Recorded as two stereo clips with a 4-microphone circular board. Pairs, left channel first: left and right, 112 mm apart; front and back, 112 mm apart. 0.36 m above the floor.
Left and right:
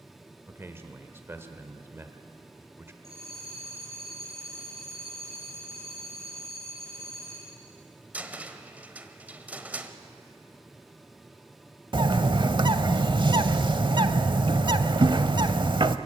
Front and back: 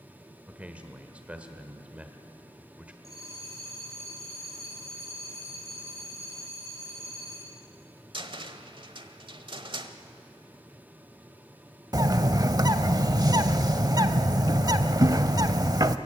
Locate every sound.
0.5 s a man speaking: 120° right, 1.3 m
3.0 s a bell: 60° right, 8.5 m
8.1 s a cupboard door: 165° right, 1.1 m
11.9 s a bird: 130° right, 0.7 m